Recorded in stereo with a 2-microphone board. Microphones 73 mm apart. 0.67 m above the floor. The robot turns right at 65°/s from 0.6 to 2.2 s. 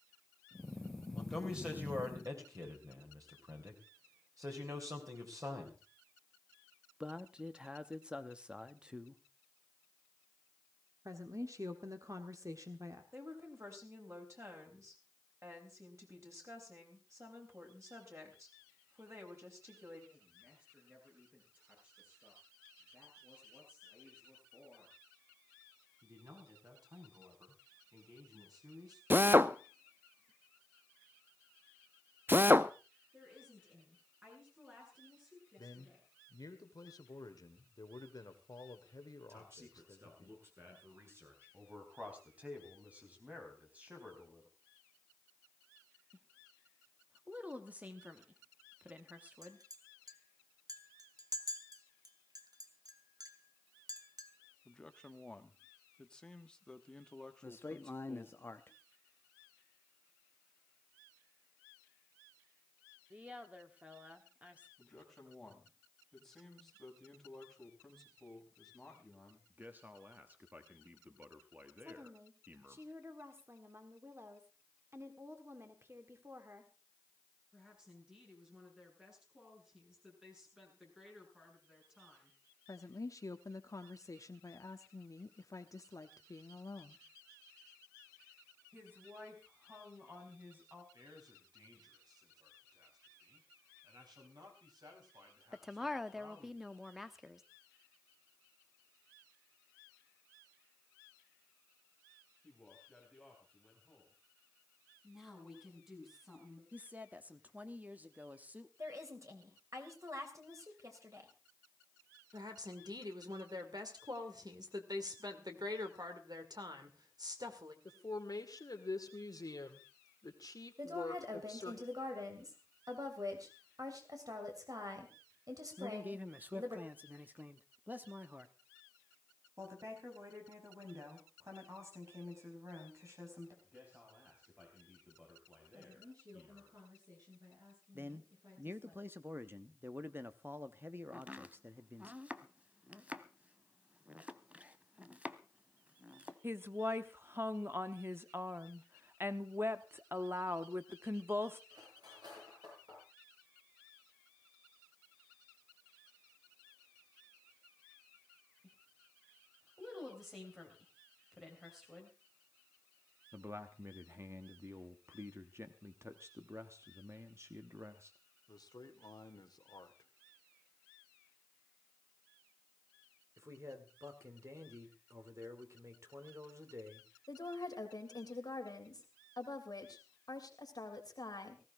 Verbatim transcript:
Montgomery says you are an educated man, Mister Prendick. Says you know something of science. But it has its other side, too. Presently, she opened the conversation by asking. They were conversing in low tones, and seemed to be discussing some important subject, for they were gesticulating. The master never even touched the stuff. That was what slaves were for. He did not at that time, however, engage in a serious... There isn't any. I used the last in the soup yesterday. Then, near the place of origin, there would have been a fall of heavier Top objects. Top secret that stuff looks bad for research. Over across the table, Missus Meredith shivered a little. A little of the same for me, put in Hurstwood. Objection one. It seems that the intellectual... The straight line is art. The other fella, I... Objection one. It seems that the intellectual principle is not yarn. Guess I'll ask if I can leave the butterfly there. Suddenly, she heard a rustling among the willows, and an old woman appeared before her. Perhaps indeed it was one of their best qualities that they spent the greater part of their time. Presently, she opened the conversation by asking me if I disliked being alone. His wife hung on his affairs are dangerous since our catastrophe, and I shall not be satisfied to have... But tomorrow there will be no more maskers. He walked out of the office and went home. Now we can do something. He said that some twenty years ago a soup... There isn't any. I used the last in the soup yesterday. Perhaps indeed it was one of their best qualities that they spent the greater part of their time stuffily. The formation of this museum, the chief The door had opened into the gardens, above which arched a starlit sky. Into spring... Mary gave him a swift glance and then exclaimed, "Bless my heart." While the banker loitered near the window, Clement Austin came into the room to show some... Guess I'll ask if I can beat the butterfly there. She opened the conversation by asking then, if I near the place of origin, there would have been a fall of heavier objects that had been... His wife hung on his arm and wept aloud with the convulsed... The same for me, put in Hurstwood. The black-mitted hand of the old pleader gently touched the breast of the man she addressed. The straight line is art. If we had Buck and Dandy over there, we could make twenty dollars a day. The door had opened into the gardens, above which arched a starlit sky.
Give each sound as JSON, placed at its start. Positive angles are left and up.
{"t": 1.1, "sound": "a man speaking", "azimuth_deg": 165, "distance_m": 3.5}
{"t": 7.0, "sound": "a man speaking", "side_deg": -15, "distance_m": 0.9}
{"t": 11.1, "sound": "a woman speaking", "side_deg": -50, "distance_m": 1.3}
{"t": 13.1, "sound": "a woman speaking", "side_deg": -45, "distance_m": 4.0}
{"t": 20.1, "sound": "a man speaking", "side_deg": -20, "distance_m": 9.5}
{"t": 26.0, "sound": "a man speaking", "side_deg": -60, "distance_m": 5.0}
{"t": 29.1, "sound": "a drill", "side_deg": -30, "distance_m": 0.6}
{"t": 33.1, "sound": "a woman speaking", "side_deg": -20, "distance_m": 8.5}
{"t": 35.6, "sound": "a man speaking", "side_deg": 60, "distance_m": 1.8}
{"t": 39.3, "sound": "a man speaking", "side_deg": -35, "distance_m": 7.0}
{"t": 41.5, "sound": "a man speaking", "side_deg": -20, "distance_m": 4.0}
{"t": 46.1, "sound": "a woman speaking", "side_deg": -20, "distance_m": 1.2}
{"t": 49.4, "sound": "a clink", "side_deg": -60, "distance_m": 1.4}
{"t": 54.6, "sound": "a man speaking", "side_deg": 10, "distance_m": 1.0}
{"t": 57.4, "sound": "a man speaking", "side_deg": 30, "distance_m": 0.8}
{"t": 63.1, "sound": "a woman speaking", "side_deg": -20, "distance_m": 1.4}
{"t": 64.8, "sound": "a man speaking", "side_deg": 5, "distance_m": 5.5}
{"t": 69.5, "sound": "a man speaking", "side_deg": -25, "distance_m": 1.3}
{"t": 71.8, "sound": "a woman speaking", "side_deg": -35, "distance_m": 2.0}
{"t": 77.5, "sound": "a woman speaking", "side_deg": -10, "distance_m": 7.0}
{"t": 82.7, "sound": "a woman speaking", "side_deg": 50, "distance_m": 1.0}
{"t": 88.7, "sound": "a woman speaking", "side_deg": -30, "distance_m": 5.5}
{"t": 90.9, "sound": "a man speaking", "side_deg": -75, "distance_m": 5.5}
{"t": 95.5, "sound": "a woman speaking", "side_deg": -5, "distance_m": 0.9}
{"t": 102.4, "sound": "a man speaking", "side_deg": 5, "distance_m": 3.5}
{"t": 105.0, "sound": "a woman speaking", "side_deg": -5, "distance_m": 7.0}
{"t": 106.7, "sound": "a woman speaking", "side_deg": -20, "distance_m": 1.1}
{"t": 108.8, "sound": "a woman speaking", "side_deg": -45, "distance_m": 3.5}
{"t": 112.3, "sound": "a woman speaking", "side_deg": -70, "distance_m": 2.5}
{"t": 117.8, "sound": "a woman speaking", "side_deg": 60, "distance_m": 2.0}
{"t": 120.8, "sound": "a woman speaking", "side_deg": -55, "distance_m": 2.5}
{"t": 125.8, "sound": "a man speaking", "side_deg": -25, "distance_m": 0.8}
{"t": 129.6, "sound": "a woman speaking", "side_deg": -45, "distance_m": 4.5}
{"t": 133.6, "sound": "a man speaking", "side_deg": -20, "distance_m": 5.0}
{"t": 135.7, "sound": "a woman speaking", "side_deg": -55, "distance_m": 8.0}
{"t": 137.9, "sound": "a man speaking", "side_deg": -35, "distance_m": 0.8}
{"t": 141.1, "sound": "chopping", "side_deg": -20, "distance_m": 0.7}
{"t": 146.4, "sound": "a woman speaking", "side_deg": -35, "distance_m": 0.9}
{"t": 151.7, "sound": "cutlery clinking", "side_deg": -85, "distance_m": 7.0}
{"t": 158.6, "sound": "a woman speaking", "side_deg": -5, "distance_m": 3.5}
{"t": 163.3, "sound": "a man speaking", "side_deg": -40, "distance_m": 1.0}
{"t": 168.5, "sound": "a man speaking", "side_deg": 65, "distance_m": 1.7}
{"t": 173.4, "sound": "a man speaking", "side_deg": -45, "distance_m": 2.5}
{"t": 177.3, "sound": "a woman speaking", "side_deg": 60, "distance_m": 3.0}